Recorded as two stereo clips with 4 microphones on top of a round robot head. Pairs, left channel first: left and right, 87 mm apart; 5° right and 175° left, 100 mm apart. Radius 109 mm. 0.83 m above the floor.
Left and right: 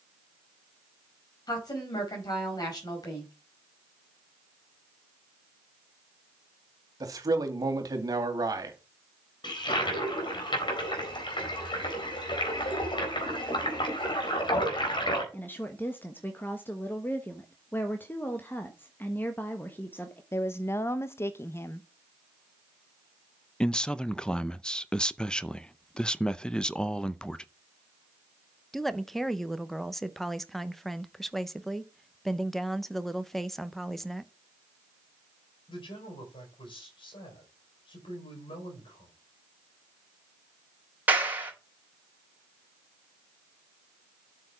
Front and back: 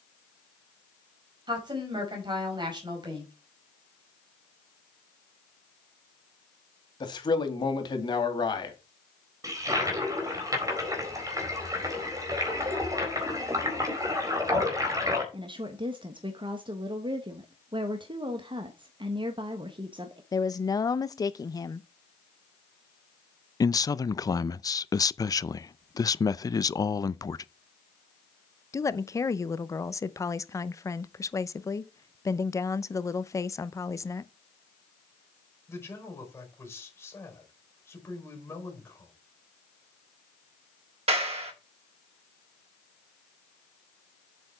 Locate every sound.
1.5 s a woman speaking: 135° left, 4.5 m
7.0 s a man speaking: 45° right, 2.5 m
9.4 s a toilet flushing: 120° left, 4 m
15.3 s a woman speaking: 155° left, 1.3 m
20.3 s a woman speaking: 40° left, 0.6 m
23.6 s a man speaking: 15° left, 0.5 m
28.7 s a woman speaking: 5° left, 0.8 m
35.7 s a man speaking: 60° left, 5 m
41.1 s a clap: 160° right, 3.5 m